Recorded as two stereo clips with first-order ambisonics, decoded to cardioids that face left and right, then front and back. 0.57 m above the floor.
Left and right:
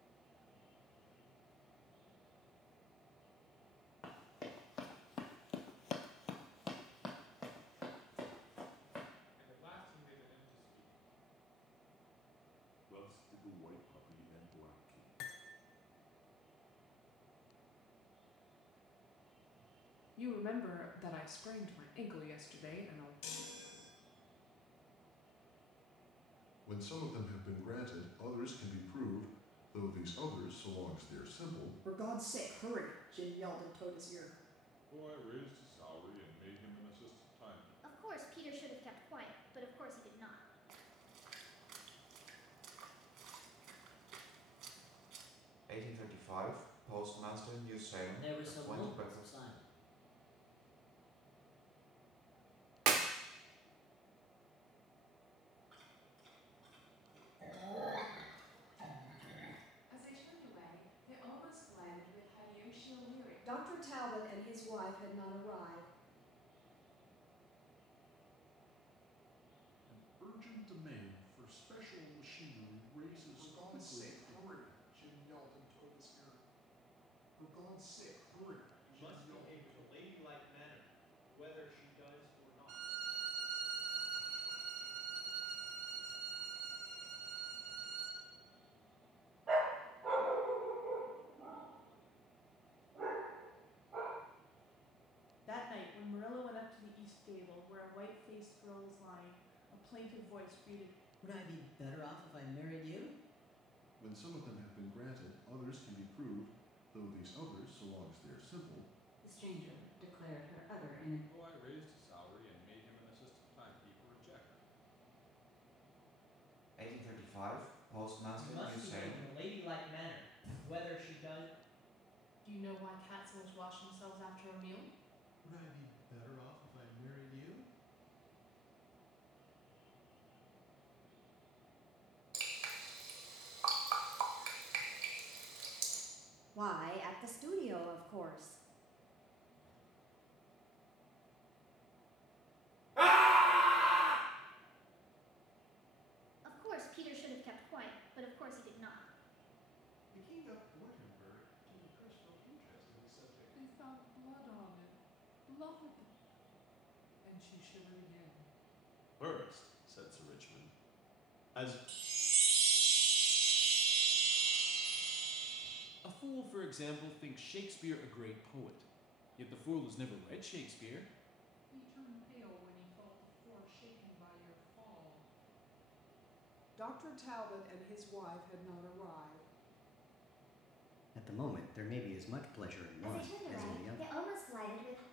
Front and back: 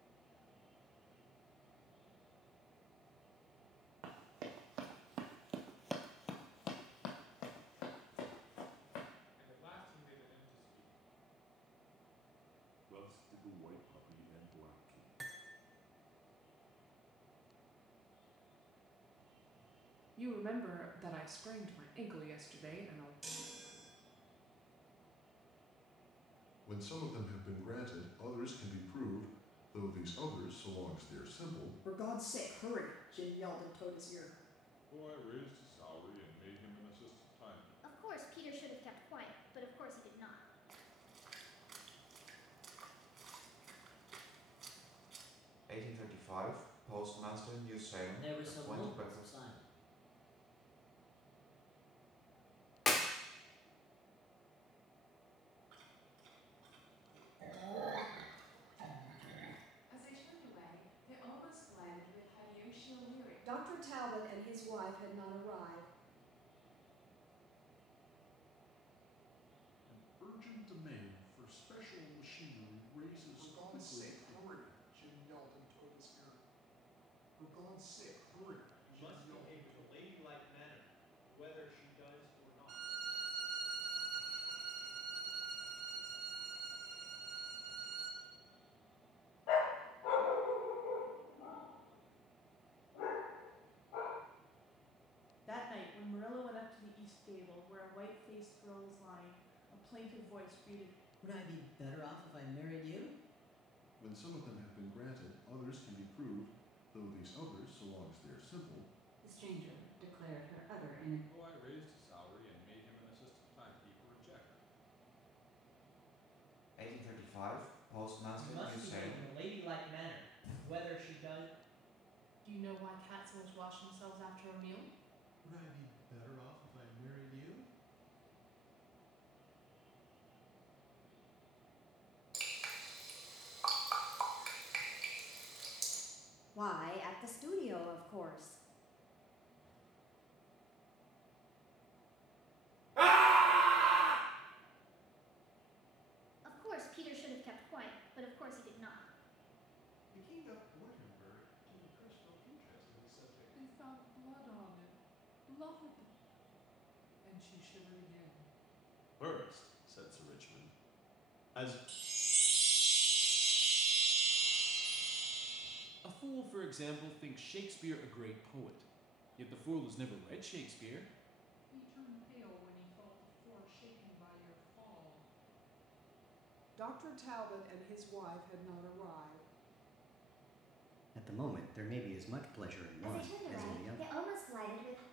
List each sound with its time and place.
4.0 s running footsteps: 160° left, 1.7 m; by 9.1 s straight ahead, 2.5 m
9.4 s a man speaking: 35° left, 2.5 m
12.9 s a man speaking: 160° left, 0.8 m
15.2 s cutlery clinking: 100° left, 0.6 m
20.2 s a woman speaking: 110° left, 0.8 m
23.2 s a chime: 100° left, 0.8 m
26.7 s a man speaking: 50° left, 1.4 m
31.9 s a woman speaking: 35° right, 0.9 m
34.9 s a man speaking: 20° right, 0.9 m
37.8 s a woman speaking: straight ahead, 1.0 m
40.7 s a splash: 120° right, 0.6 m
45.7 s a man speaking: 105° right, 1.4 m
48.2 s a man speaking: 50° left, 1.6 m
52.9 s a clap: 65° right, 0.8 m
55.7 s chewing: 165° right, 1.2 m
59.9 s a woman speaking: 15° left, 3.5 m
63.4 s a woman speaking: 175° left, 1.6 m
69.9 s a man speaking: 15° right, 1.3 m
73.4 s a woman speaking: straight behind, 3 m
77.4 s a woman speaking: 155° right, 3 m
78.8 s a woman speaking: 35° left, 2 m
82.7 s a violin: 130° right, 0.6 m
89.5 s a dog barking: 20° right, 0.8 m
95.5 s a woman speaking: 65° left, 0.7 m
101.2 s a man speaking: 40° left, 1.2 m
104.0 s a man speaking: 25° right, 0.9 m
109.2 s a woman speaking: 175° left, 1.9 m
111.3 s a man speaking: 55° left, 1.0 m
116.8 s a man speaking: straight ahead, 2.5 m
118.4 s a woman speaking: 155° left, 1.8 m
120.4 s an explosion: 5° left, 0.9 m
122.5 s a woman speaking: 155° left, 1.7 m
125.4 s a man speaking: 120° left, 1.6 m
132.3 s dripping: 105° right, 1.2 m
136.6 s a woman speaking: 55° right, 0.8 m
143.0 s a scream: 170° right, 1.0 m
146.4 s a woman speaking: 105° right, 1.1 m
150.1 s a man speaking: 10° left, 3 m
153.6 s a woman speaking: 70° left, 0.9 m
159.2 s a man speaking: 35° left, 1.2 m
161.9 s a chime: 115° right, 0.8 m
166.0 s a man speaking: 125° left, 0.7 m
171.7 s a woman speaking: 5° right, 1.2 m
176.8 s a woman speaking: 170° left, 0.8 m
181.2 s a man speaking: 110° left, 0.6 m
183.0 s a woman speaking: 160° left, 1.1 m